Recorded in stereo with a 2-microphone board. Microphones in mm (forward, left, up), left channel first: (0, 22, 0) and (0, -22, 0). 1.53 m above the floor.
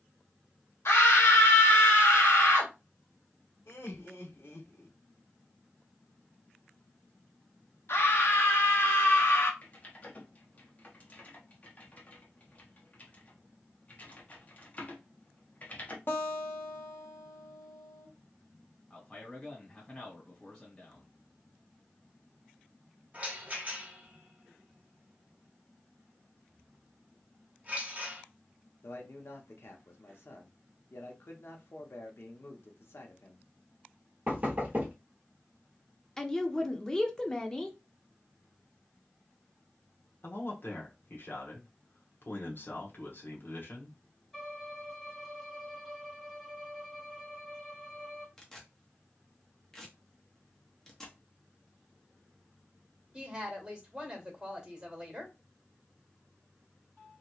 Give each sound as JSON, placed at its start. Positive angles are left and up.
{"t": 0.8, "sound": "a scream", "side_deg": 85, "distance_m": 1.7}
{"t": 3.7, "sound": "laughter", "side_deg": 75, "distance_m": 1.1}
{"t": 7.9, "sound": "a scream", "side_deg": 65, "distance_m": 0.9}
{"t": 9.6, "sound": "typing on a keyboard", "side_deg": 40, "distance_m": 0.9}
{"t": 16.1, "sound": "a guitar", "side_deg": 60, "distance_m": 1.0}
{"t": 18.9, "sound": "a man speaking", "side_deg": 25, "distance_m": 2.0}
{"t": 23.1, "sound": "a rattle", "side_deg": -35, "distance_m": 1.4}
{"t": 28.8, "sound": "a man speaking", "side_deg": 65, "distance_m": 0.8}
{"t": 34.3, "sound": "knocking", "side_deg": -35, "distance_m": 1.3}
{"t": 36.2, "sound": "a woman speaking", "side_deg": 15, "distance_m": 0.6}
{"t": 40.2, "sound": "a man speaking", "side_deg": 55, "distance_m": 1.0}
{"t": 44.3, "sound": "a violin", "side_deg": 10, "distance_m": 1.1}
{"t": 48.4, "sound": "tearing paper", "side_deg": 10, "distance_m": 0.9}
{"t": 53.1, "sound": "a woman speaking", "side_deg": -15, "distance_m": 1.3}